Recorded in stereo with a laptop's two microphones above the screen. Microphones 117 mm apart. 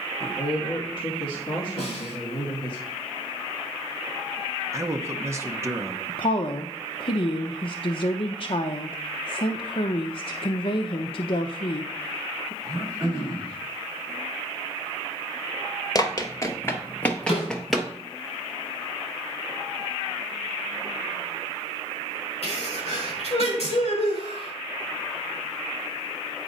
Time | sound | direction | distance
0.2 | a woman speaking | 40° left (ahead or behind) | 1.6 m
1.8 | a snare drum | 55° left (ahead or behind) | 5 m
4.7 | a man speaking | 25° right (ahead or behind) | 0.8 m
6.1 | a woman speaking | 50° left (ahead or behind) | 0.7 m
12.6 | throat clearing | 40° right (ahead or behind) | 2 m
15.9 | running footsteps | 35° left (ahead or behind) | 1.2 m
17.3 | a snare drum | 50° left (ahead or behind) | 5 m
22.4 | a sneeze | 60° left (ahead or behind) | 6 m